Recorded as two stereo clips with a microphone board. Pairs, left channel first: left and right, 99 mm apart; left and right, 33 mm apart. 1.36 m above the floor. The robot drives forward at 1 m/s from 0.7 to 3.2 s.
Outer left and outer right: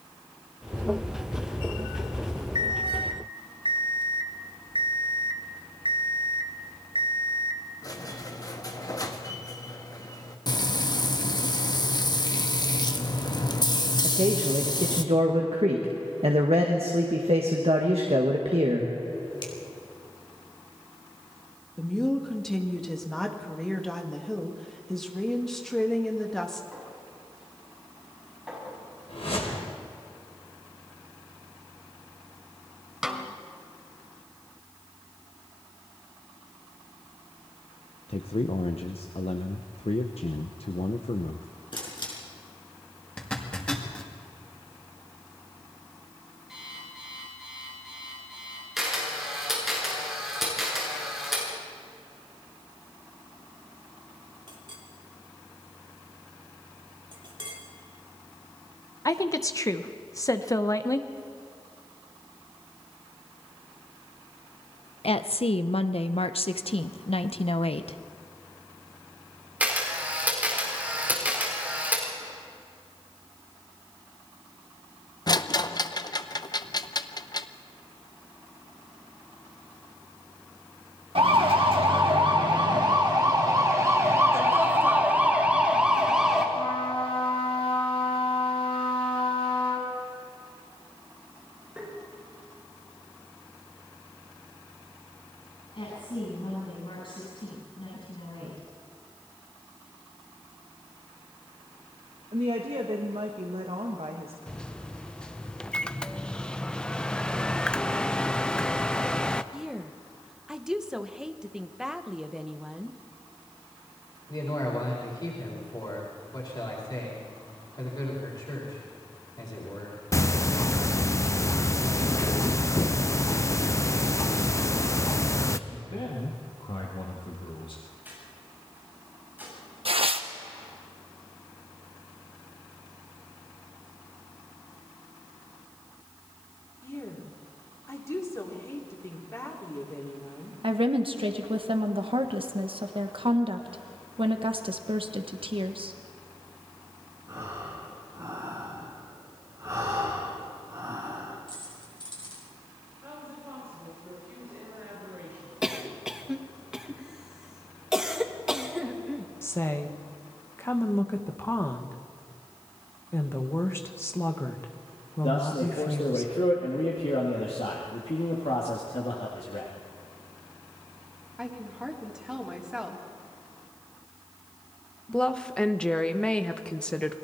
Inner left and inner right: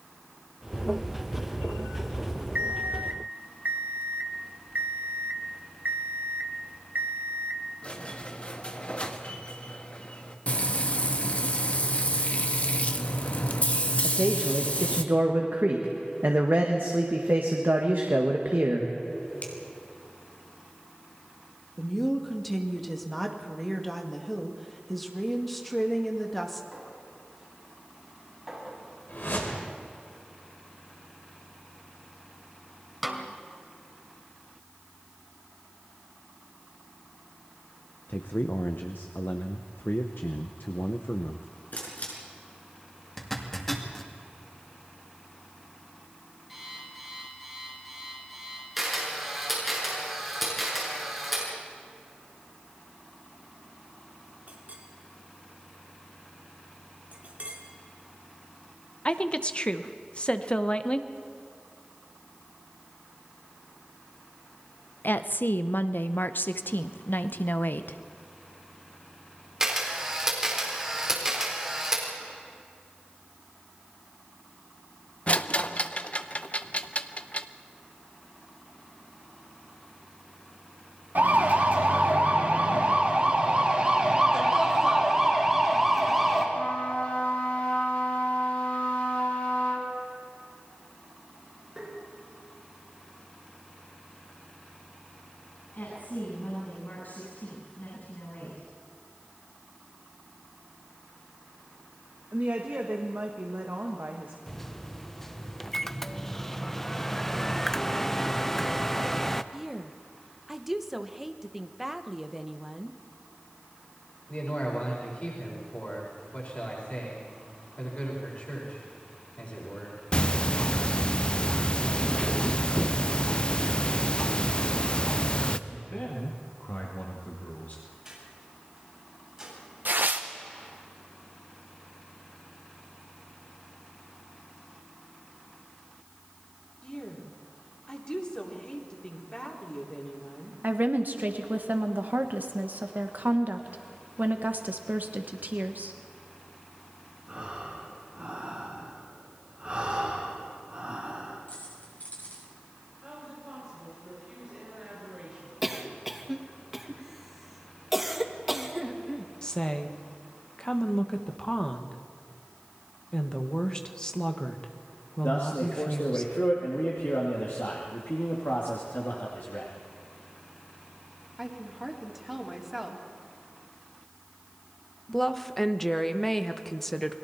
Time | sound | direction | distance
2.5 | an alarm clock | 50° right (ahead or behind) | 1.1 m
7.8 | a squeak | 35° left (ahead or behind) | 1.4 m
10.5 | frying | 45° left (ahead or behind) | 1.0 m
14.0 | a man speaking | 85° right | 1.8 m
19.4 | a finger snap | 50° left (ahead or behind) | 3 m
21.8 | a woman speaking | 5° left (ahead or behind) | 2.5 m
26.7 | a clink | 5° right (ahead or behind) | 7.5 m
29.1 | a whoosh | 80° left | 3.5 m
33.0 | a snare drum | 5° right (ahead or behind) | 2.5 m
38.1 | a man speaking | 90° left | 0.9 m
41.7 | a camera shutter | 55° left (ahead or behind) | 6 m
43.2 | a zipper | 10° left (ahead or behind) | 2.5 m
46.5 | an alarm clock | 5° right (ahead or behind) | 9.5 m
48.8 | a camera shutter | 5° right (ahead or behind) | 8 m
54.5 | a clink | 50° right (ahead or behind) | 2.5 m
59.0 | a woman speaking | 35° left (ahead or behind) | 1.0 m
65.0 | a woman speaking | 75° left (ahead or behind) | 0.9 m
69.6 | a camera shutter | 15° right (ahead or behind) | 4 m
75.3 | a rattle | 45° left (ahead or behind) | 0.7 m
81.2 | a siren | 70° right (ahead or behind) | 2.5 m
86.5 | a trumpet | 65° left (ahead or behind) | 4 m
91.8 | tapping | 10° right (ahead or behind) | 7 m
95.7 | a woman speaking | 60° left (ahead or behind) | 10 m
102.3 | a woman speaking | 80° right | 1.6 m
104.5 | a microwave | 10° left (ahead or behind) | 0.6 m
109.5 | a woman speaking | 5° right (ahead or behind) | 1.1 m
114.3 | a man speaking | 45° left (ahead or behind) | 4.5 m
120.1 | ticking | 30° left (ahead or behind) | 0.6 m
125.7 | a man speaking | 55° left (ahead or behind) | 2 m
128.1 | breathing | 20° right (ahead or behind) | 9 m
129.8 | tearing paper | 70° right (ahead or behind) | 1.2 m
136.8 | a woman speaking | 30° left (ahead or behind) | 3.5 m
140.6 | a woman speaking | 65° right (ahead or behind) | 1.4 m
147.3 | breathing | 35° right (ahead or behind) | 5 m
151.5 | keys jangling | 60° left (ahead or behind) | 6 m
153.0 | a woman speaking | 25° right (ahead or behind) | 6.5 m
155.6 | a cough | 5° right (ahead or behind) | 2 m
159.4 | a woman speaking | 25° left (ahead or behind) | 1.7 m
165.2 | a man speaking | 75° left (ahead or behind) | 2.5 m
171.4 | a woman speaking | 10° right (ahead or behind) | 3 m
175.1 | a woman speaking | 10° left (ahead or behind) | 1.1 m